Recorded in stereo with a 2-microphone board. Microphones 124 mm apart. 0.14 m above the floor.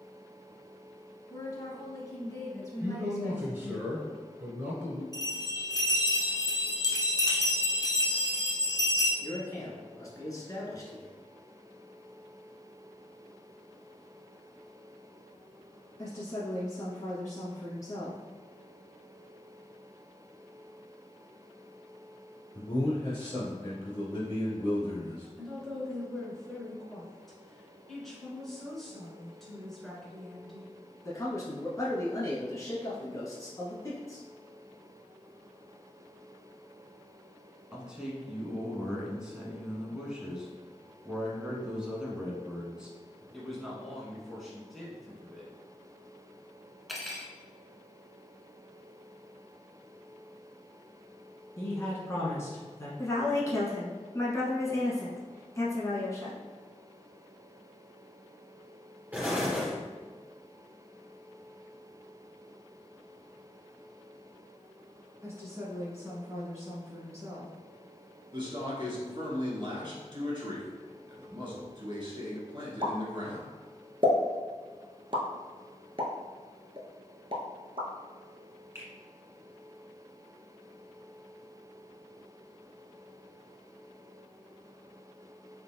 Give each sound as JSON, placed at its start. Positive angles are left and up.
{"t": 1.3, "sound": "a woman speaking", "side_deg": 25, "distance_m": 1.6}
{"t": 2.8, "sound": "a man speaking", "side_deg": -15, "distance_m": 1.6}
{"t": 5.1, "sound": "a bell", "side_deg": 35, "distance_m": 0.9}
{"t": 9.2, "sound": "a man speaking", "side_deg": 30, "distance_m": 1.4}
{"t": 16.0, "sound": "a woman speaking", "side_deg": 25, "distance_m": 1.4}
{"t": 22.5, "sound": "a man speaking", "side_deg": 40, "distance_m": 1.7}
{"t": 25.4, "sound": "a woman speaking", "side_deg": 0, "distance_m": 1.6}
{"t": 31.1, "sound": "a man speaking", "side_deg": 25, "distance_m": 1.4}
{"t": 37.7, "sound": "a man speaking", "side_deg": -5, "distance_m": 1.1}
{"t": 43.3, "sound": "a man speaking", "side_deg": 0, "distance_m": 1.1}
{"t": 46.9, "sound": "cutlery clinking", "side_deg": 0, "distance_m": 0.7}
{"t": 51.6, "sound": "a man speaking", "side_deg": 25, "distance_m": 1.4}
{"t": 53.0, "sound": "a woman speaking", "side_deg": 25, "distance_m": 1.1}
{"t": 59.1, "sound": "an explosion", "side_deg": -15, "distance_m": 1.6}
{"t": 65.2, "sound": "a woman speaking", "side_deg": -25, "distance_m": 1.4}
{"t": 68.3, "sound": "a man speaking", "side_deg": -40, "distance_m": 1.5}
{"t": 72.8, "sound": "a pop", "side_deg": -45, "distance_m": 0.7}
{"t": 78.8, "sound": "a finger snap", "side_deg": -20, "distance_m": 1.4}